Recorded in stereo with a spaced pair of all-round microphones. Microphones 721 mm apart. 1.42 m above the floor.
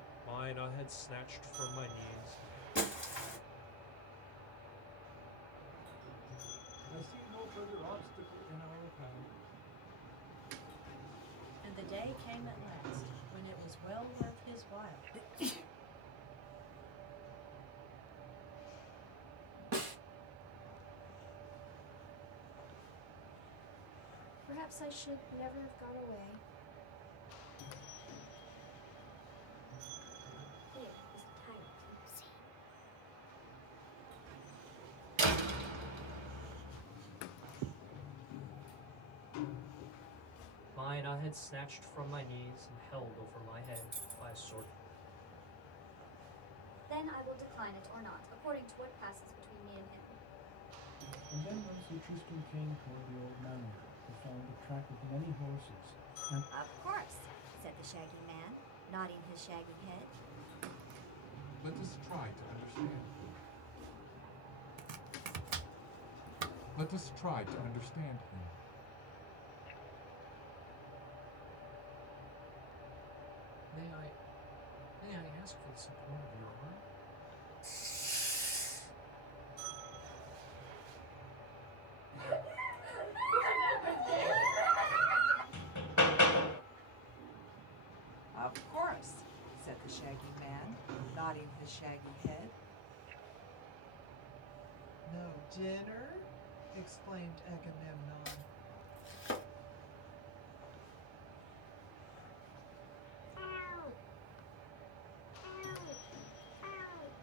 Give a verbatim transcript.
Mine I had snatched from my knees. I see no further obstacle in our path. And the day came at last, when it was well worth his while. Perhaps I should never have gone away. Here is the time to see. Mine I had snatched from my knees and held over my head by a sword. Then I will decline it or not, according to what passes between me and him. And then when Sir Tristram came toward the old manor, he found a track of many horses. And of course, said the Shaggy Man, nodding his shaggy head. Let us try to understand. Let us try to understand him. May I, may I ask for the support of your arm? Of course, said the Shaggy Man, nodding his shaggy head. No dinner? Exclaimed Agamemnon.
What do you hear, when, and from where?
0.2 s a man speaking: 80° left, 0.8 m
2.8 s breaking glass: 35° left (ahead or behind), 1.6 m
6.9 s a man speaking: 25° left (ahead or behind), 1.5 m
11.6 s a woman speaking: 35° right (ahead or behind), 1.0 m
15.1 s a sneeze: centre (ahead or behind), 0.8 m
19.7 s a snare drum: 45° right (ahead or behind), 1.0 m
24.5 s a woman speaking: 70° left (ahead or behind), 1.1 m
30.7 s a woman speaking: 60° right (ahead or behind), 1.8 m
32.1 s whispering: 50° left (ahead or behind), 0.5 m
35.2 s a door slam: 40° right (ahead or behind), 0.9 m
40.8 s a man speaking: 60° right (ahead or behind), 1.8 m
43.6 s keys jangling: 70° right (ahead or behind), 2.0 m
46.9 s a woman speaking: 40° right (ahead or behind), 1.8 m
51.3 s a man speaking: 5° left (ahead or behind), 1.4 m
56.5 s a woman speaking: 55° right (ahead or behind), 0.7 m
61.6 s a man speaking: 30° left (ahead or behind), 1.5 m
64.8 s chopping: 60° right (ahead or behind), 0.7 m
66.8 s a man speaking: 30° left (ahead or behind), 0.6 m
73.7 s a man speaking: 75° right (ahead or behind), 1.9 m
77.6 s a hiss: 60° right (ahead or behind), 1.9 m
82.1 s a giggle: 45° right (ahead or behind), 1.8 m
85.5 s hammering: 25° left (ahead or behind), 0.6 m
88.3 s a woman speaking: 35° left (ahead or behind), 0.9 m
95.0 s a woman speaking: 30° right (ahead or behind), 1.8 m
98.2 s chopping: 15° left (ahead or behind), 0.8 m
103.2 s a cat meowing: 25° left (ahead or behind), 0.6 m